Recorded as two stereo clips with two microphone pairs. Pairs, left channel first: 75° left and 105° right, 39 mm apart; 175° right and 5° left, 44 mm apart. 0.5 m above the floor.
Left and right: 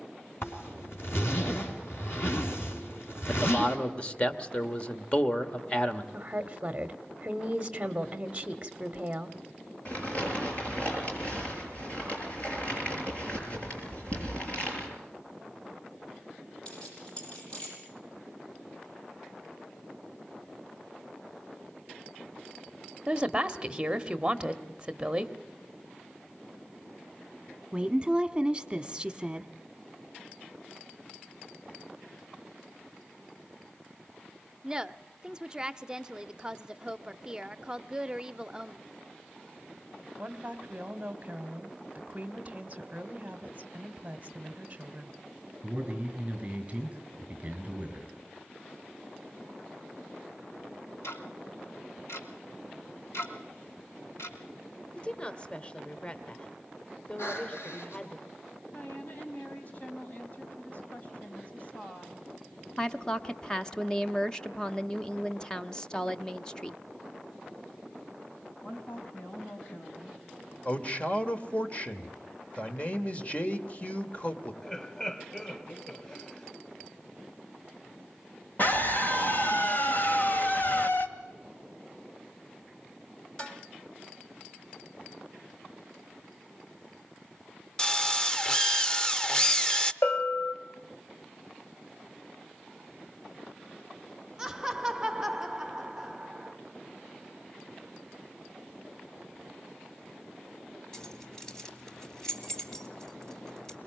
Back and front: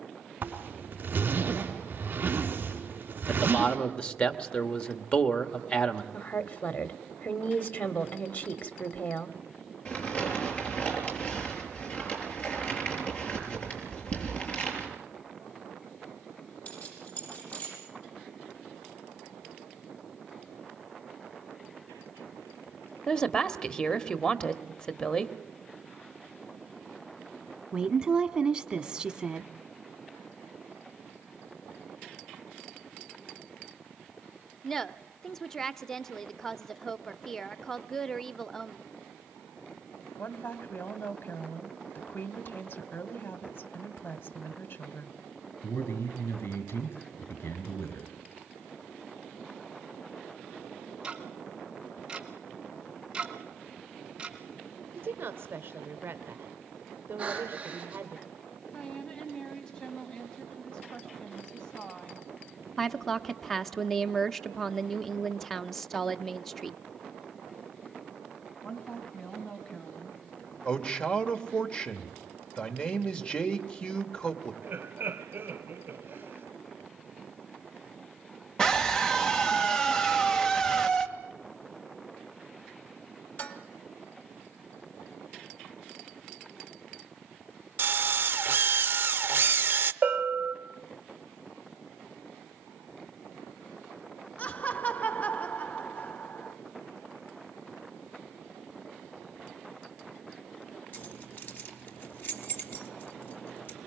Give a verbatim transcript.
At the bottom of the steps there was a door of adamant. Her heart fluttered, her knees trembled, and her cheeks grew pale. "There's a basket here if you want it," said Billy. "Wait until I finish this," she said. No, things which are accidentally the causes of hope or fear are called good or evil omens. One fact we all know, Caroline, the Queen retains her early habits and implants them in her children. Toward the evening of the eighteenth, it began to wither. He did not specially regret that, though he wished that he had been. Diana and Mary's general answer to this question was a sigh. Five o'clock had passed when they emerged upon the New England town's stolid main street. One fact we all know, Caroline. O child of fortune, thy name is J Q Copeland.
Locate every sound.
0.4 s a zipper: 45° left, 3 m
3.3 s a man speaking: 130° left, 1.5 m
6.1 s a woman speaking: 160° right, 1.3 m
9.8 s crumpling: 125° left, 7 m
16.6 s keys jangling: 135° left, 10 m
23.1 s a woman speaking: 150° right, 1.1 m
27.7 s a woman speaking: 55° right, 0.9 m
34.6 s a woman speaking: 125° right, 0.6 m
40.2 s a woman speaking: 165° right, 1.8 m
45.6 s a man speaking: 170° right, 5 m
51.0 s ticking: 70° left, 2.0 m
55.0 s a woman speaking: 10° left, 1.3 m
57.2 s breathing: 70° left, 4.5 m
58.7 s a woman speaking: 120° left, 3.5 m
62.8 s a woman speaking: 115° left, 0.7 m
68.6 s a woman speaking: 125° left, 3.5 m
70.7 s a man speaking: 125° left, 1.6 m
74.6 s laughter: 5° left, 1.7 m
78.6 s a scream: 110° left, 2.5 m
83.4 s dishes clattering: 140° left, 2.5 m
87.8 s a drill: straight ahead, 0.7 m
90.0 s a bell: 55° left, 1.1 m
94.4 s laughter: 175° right, 1.0 m
100.9 s keys jangling: 145° left, 2.5 m